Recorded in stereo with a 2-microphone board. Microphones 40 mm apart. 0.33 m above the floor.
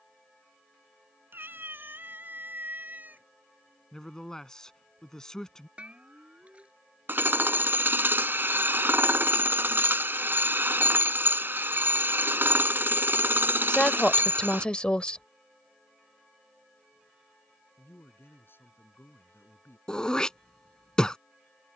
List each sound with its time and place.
1.3 s a cat meowing: 70° right (ahead or behind); by 3.2 s 50° right (ahead or behind)
3.9 s a man speaking: 15° left (ahead or behind)
5.8 s a bell: 35° right (ahead or behind)
7.1 s hammering: 65° right (ahead or behind)
13.7 s a woman speaking: 25° left (ahead or behind)
17.8 s a man speaking: 75° left (ahead or behind)
19.9 s throat clearing: 20° left (ahead or behind)